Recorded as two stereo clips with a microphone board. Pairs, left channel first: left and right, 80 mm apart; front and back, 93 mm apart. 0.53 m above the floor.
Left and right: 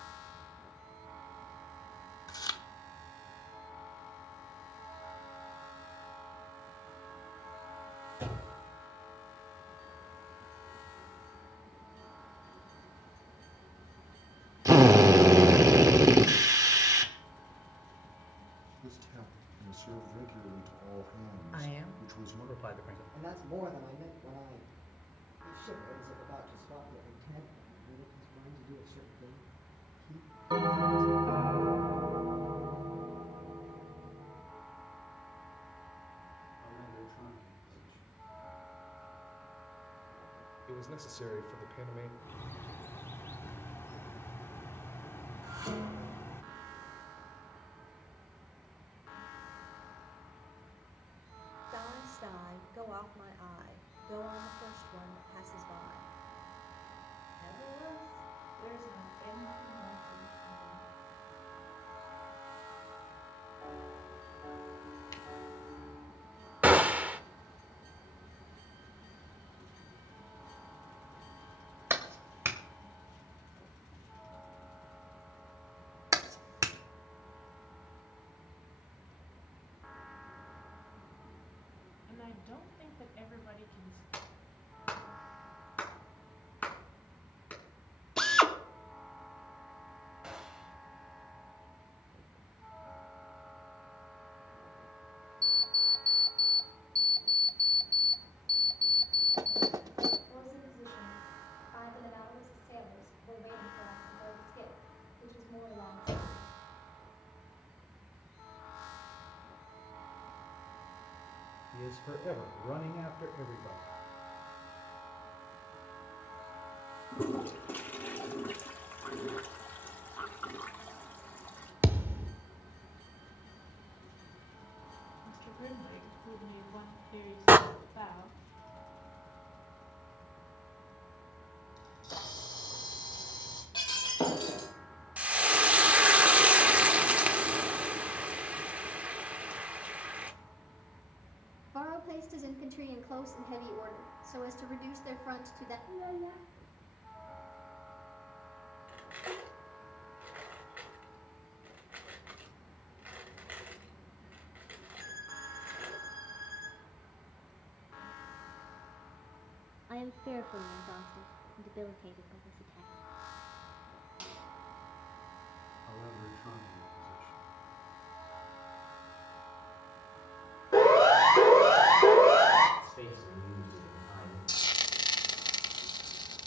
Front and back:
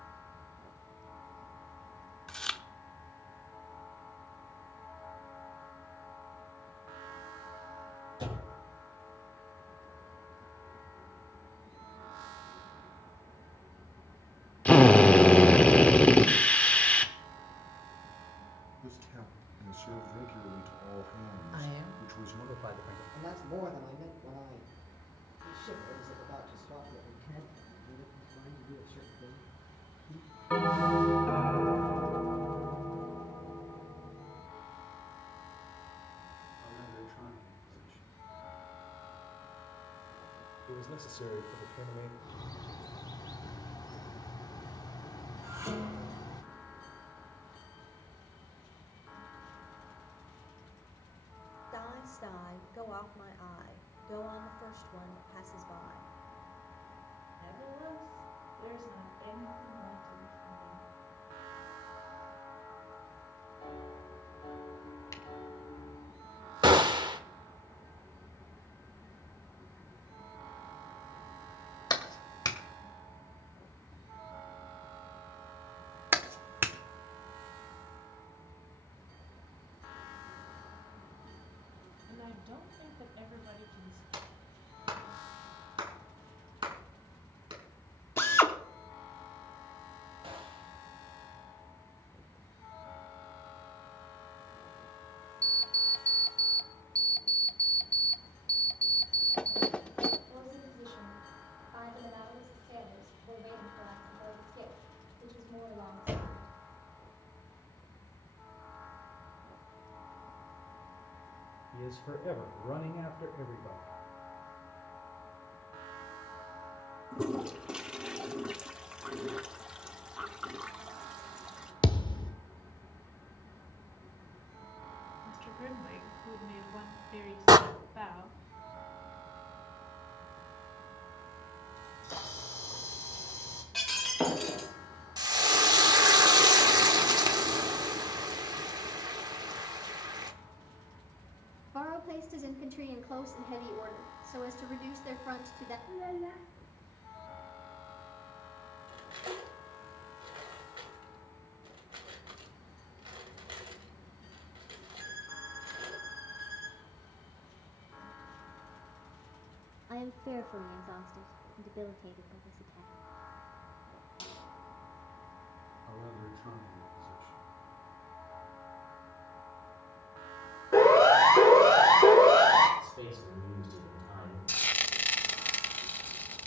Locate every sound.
2.3 s chewing: 80° left, 0.7 m
8.2 s a door slam: 150° right, 5.5 m
14.7 s a drill: 70° right, 1.3 m
18.8 s a man speaking: 120° right, 3 m
21.5 s a man speaking: 150° left, 1.7 m
23.1 s a man speaking: 150° right, 4 m
26.9 s a man speaking: 70° right, 4 m
30.5 s a bell: 75° right, 5 m
36.6 s a man speaking: 90° left, 8.5 m
40.7 s a man speaking: 5° right, 1.8 m
42.2 s a bird: 35° left, 0.6 m
45.4 s dishes clattering: 125° right, 2.5 m
51.7 s a woman speaking: 50° right, 1.9 m
57.4 s a woman speaking: 140° left, 7.5 m
63.6 s a piano: 30° right, 7.5 m
65.1 s a camera shutter: 50° left, 2 m
66.6 s a gunshot: 160° right, 1.0 m
71.9 s a clap: 40° right, 2.5 m
76.1 s a clap: 120° right, 1.2 m
82.1 s a woman speaking: 155° left, 3 m
84.1 s a clap: 155° left, 4.5 m
88.2 s a drill: 15° left, 1.4 m
90.2 s a gunshot: 170° right, 2 m
95.4 s an alarm clock: 75° right, 0.7 m
100.3 s a woman speaking: 135° left, 10 m
106.1 s a door slam: 110° left, 2.5 m
111.7 s a man speaking: 35° left, 1.7 m
117.1 s a toilet flushing: 110° left, 1.2 m
121.8 s a thud: 30° right, 0.7 m
125.2 s a woman speaking: 95° left, 4.5 m
127.5 s a door slam: 150° right, 0.6 m
131.8 s a camera shutter: 60° left, 3.5 m
133.7 s breaking glass: 85° left, 8 m
135.2 s frying: 160° right, 1.0 m
141.7 s a woman speaking: 125° right, 1.4 m
145.9 s a child speaking: 100° right, 5.5 m
148.9 s cutlery clinking: 160° right, 1.7 m
155.0 s a violin: 125° right, 6.5 m
159.9 s a woman speaking: 150° right, 0.8 m
164.2 s a snare drum: 20° right, 3 m
165.9 s a man speaking: 160° left, 6 m
170.7 s a siren: 55° left, 6 m; by 172.7 s 40° left, 6 m
172.8 s a man speaking: 145° left, 9.5 m
174.5 s frying: 70° left, 0.5 m